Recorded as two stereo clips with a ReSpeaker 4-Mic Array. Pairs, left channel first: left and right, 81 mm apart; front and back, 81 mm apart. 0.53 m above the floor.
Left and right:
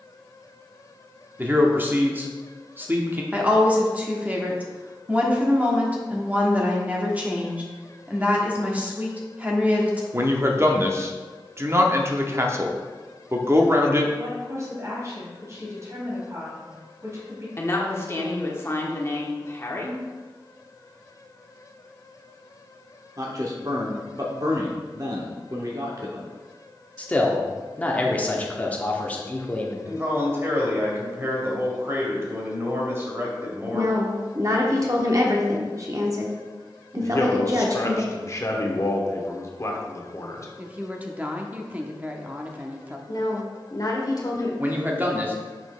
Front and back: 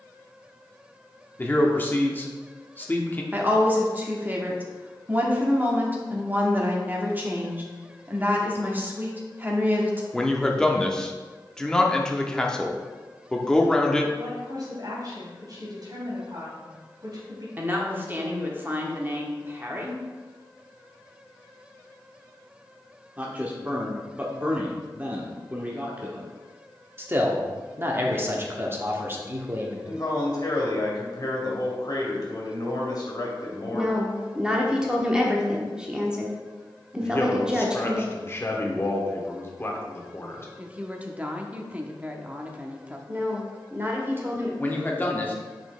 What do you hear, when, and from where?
1.4 s a man speaking: 45° right, 1.0 m
3.3 s a woman speaking: 145° right, 1.2 m
10.1 s a man speaking: 75° right, 0.8 m
14.2 s a woman speaking: 145° right, 3 m
17.6 s a woman speaking: 130° left, 1.2 m
23.2 s a man speaking: 115° right, 1.0 m
27.0 s a man speaking: 145° left, 1.0 m
29.8 s a man speaking: 35° right, 2 m
33.7 s a woman speaking: 105° right, 0.9 m
37.0 s a man speaking: 50° left, 1.2 m
40.6 s a woman speaking: 135° right, 0.8 m
43.1 s a woman speaking: 120° left, 1.6 m
44.6 s a man speaking: 45° right, 1.0 m